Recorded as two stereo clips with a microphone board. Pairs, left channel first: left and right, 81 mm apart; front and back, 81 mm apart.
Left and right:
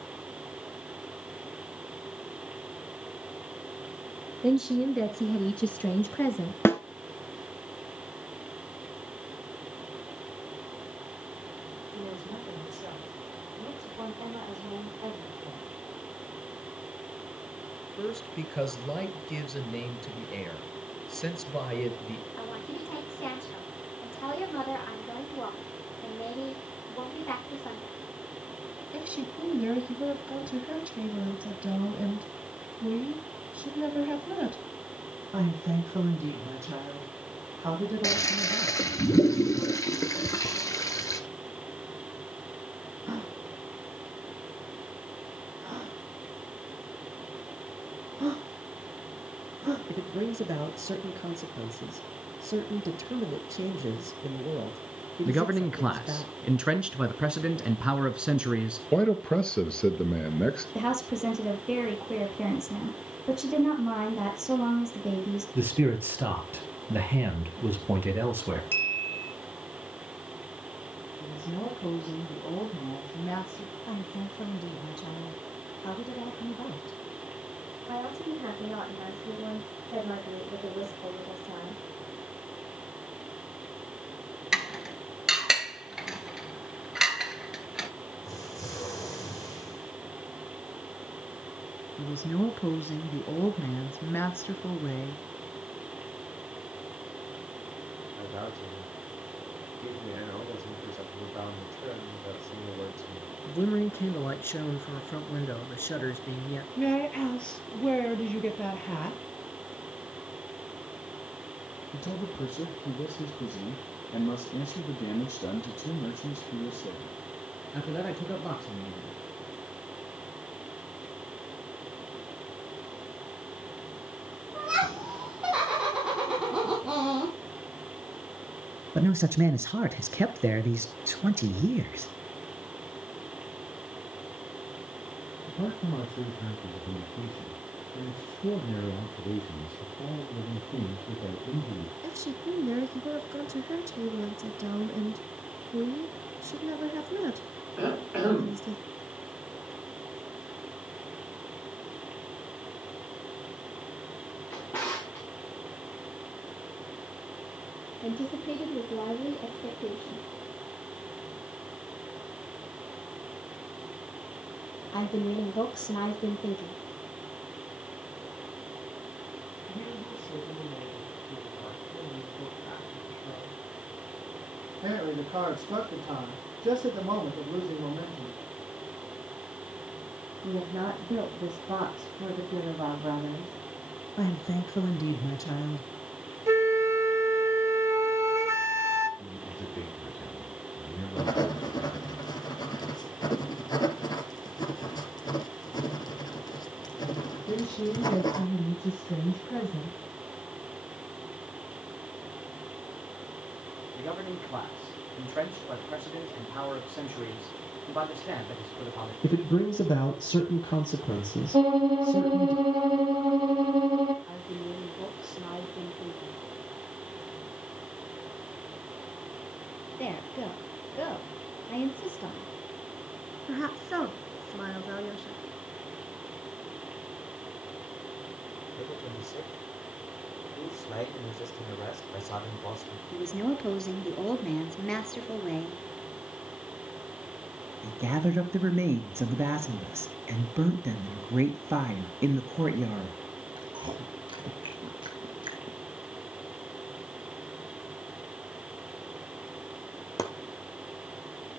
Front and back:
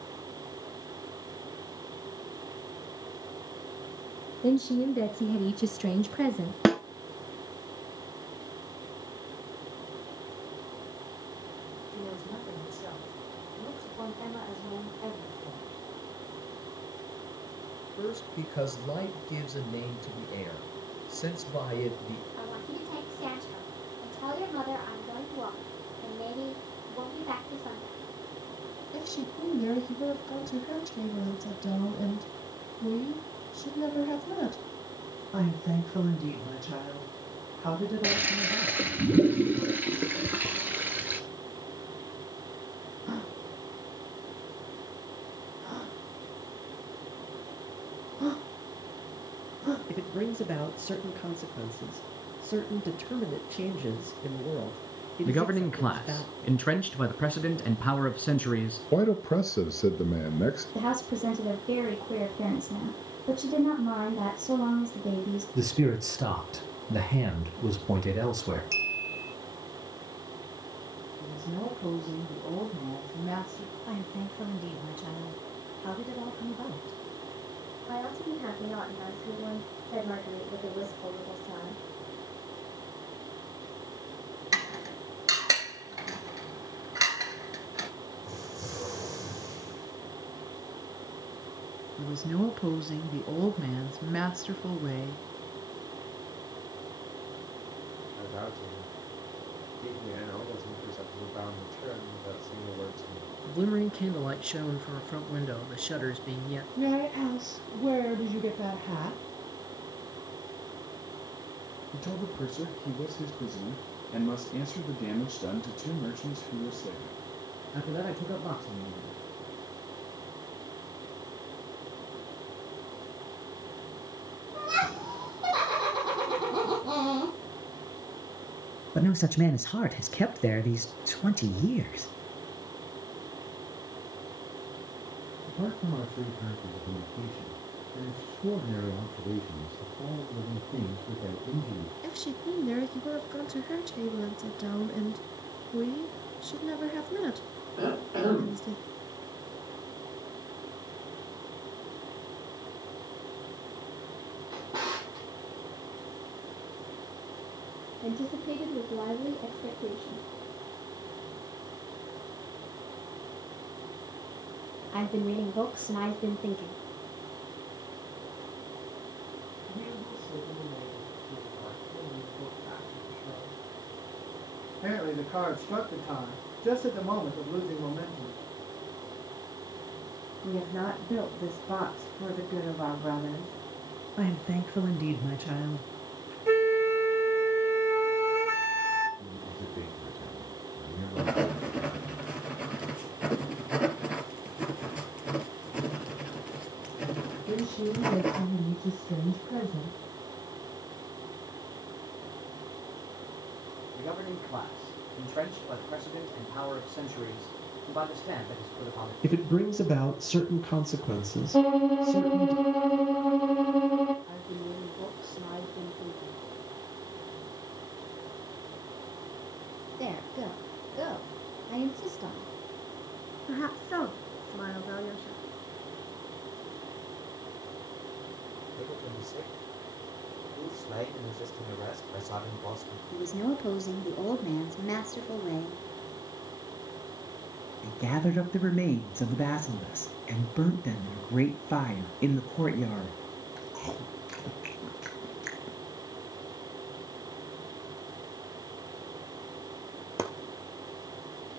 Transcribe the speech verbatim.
Then she and Betsy had each a strange present. He knows nothing himself. He looks upon Emma as knowing everything. First, because light gives a name to the air, since by it the... I want you to take Sancho and tell your mother I'm going to walk, and maybe won't be back till Sunday. If she'd been there, he would have gone to her chamber, said Dom, and we should never have met. I am thankful indeed, my child. How did it all come about? If it brings about certain consequences, certain determinate changes in the world, the governing class, entrenched by the precedent and power of centuries. Quite oppressive, said the man next. The house presented a very queer appearance now, but she did not mind that so long as the babies... The spirit stopped. The hand was pointed elsewhere. There was no opposing the old man's master. I am thankful indeed, my child. How did it all come about? I ought to be happy, oughtn't I, sweet one? Said Marguerite with a wistful little sigh. There was no opposing the old man's masterful way. I bowed to him. Deeply, I know those members of who bow in return without saying a word to me. The glimmering candlelight shone from a front window, the shutters being yet... May I ask, where did you get that hat? He told the purser he was his prisoner, and must answer the damage done to two merchants who were sailing. After that I took up boxing again. But no such man as Hart has kept there these twenty years. Apart from our three factors of limitation, an extraordinary observation is the fall of living things without injury. If she'd been there, he would have gone to her chamber and sat down, and we should never have met. Anticipated with lively expectation. I've been reading books and I've been thinking. Beautiful silken remained to the heart, holding the book back with a shrug. Apparently the card struck the tar, just at the moment of losing momentum. We have not built this box for the good of our brothers. I am thankful indeed, my child. It's a dangerous animal, and we are not... Then she and Betsy had each a strange present. The governing class, entrenched by the precedent and power of centuries, and by the stamp that is put upon it. If it brings about certain consequences, certain... I've been reading books and I've been thinking. There, go, go. I insist on it. Perhaps so, smiled Alyosha. April twenty-sixth. Who is slain in resisting arrest by Sergeant Boston? There was no opposing the old man's masterful way. They gathered up the remains of the basilisk and burnt them in a great fire in the courtyard.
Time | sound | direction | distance
4.4 | a woman speaking | 10° right | 1.7 m
6.7 | a snare drum | 90° left | 1.0 m
11.9 | a woman speaking | 130° right | 7.5 m
18.0 | a man speaking | 10° left | 2.5 m
22.3 | a woman speaking | 155° left | 8 m
28.9 | a woman speaking | 20° right | 2.5 m
35.3 | a woman speaking | 145° right | 4.5 m
38.0 | a toilet flushing | 120° left | 1.2 m
43.1 | a gasp | 145° right | 4 m
49.9 | a man speaking | 120° right | 2.5 m
55.2 | a man speaking | 30° right | 1.1 m
58.9 | a man speaking | 15° left | 1.5 m
60.8 | a woman speaking | 175° right | 3.5 m
65.5 | a man speaking | 150° right | 2.5 m
68.7 | a clink | 145° left | 1.1 m
71.2 | a woman speaking | 150° left | 6.5 m
73.9 | a woman speaking | 115° left | 3 m
77.9 | a woman speaking | 135° right | 6.5 m
84.5 | dishes clattering | 170° right | 1.4 m
88.2 | an explosion | 140° left | 7 m
92.0 | a woman speaking | 110° left | 1.2 m
98.2 | a man speaking | 140° right | 5 m
103.5 | a man speaking | 115° left | 1.2 m
106.8 | a woman speaking | 165° left | 2.5 m
111.9 | a man speaking | 60° left | 2.5 m
117.7 | a man speaking | 170° left | 1.9 m
124.5 | laughter | 170° right | 3.5 m
128.9 | a man speaking | 45° right | 1.5 m
135.5 | a man speaking | 135° left | 3.5 m
142.0 | a woman speaking | 100° right | 1.5 m
147.8 | a cough | 165° right | 9 m
154.5 | a drawer | 155° left | 6 m
158.0 | a woman speaking | 160° left | 2.5 m
164.9 | a woman speaking | 110° left | 3 m
169.7 | a woman speaking | 145° left | 7.5 m
174.8 | a man speaking | 120° right | 6 m
180.4 | a woman speaking | 120° right | 6 m
184.2 | a woman speaking | 120° left | 1.7 m
186.5 | a flute | 130° right | 1.3 m
189.2 | a man speaking | 165° left | 7 m
191.2 | writing | 105° left | 2 m
197.5 | a woman speaking | 150° left | 9.5 m
203.9 | a man speaking | 160° right | 9.5 m
209.2 | a man speaking | 85° left | 2.5 m
211.5 | a violin | 100° right | 2 m
214.2 | a woman speaking | 175° right | 5 m
220.0 | a woman speaking | 155° left | 2.5 m
223.5 | a woman speaking | 10° right | 1.4 m
228.8 | a man speaking | 140° left | 7 m
233.1 | a woman speaking | 10° left | 2 m
237.8 | a woman speaking | 50° right | 2.5 m
243.6 | chewing | 100° right | 2.5 m
250.2 | chopping | 130° left | 1.3 m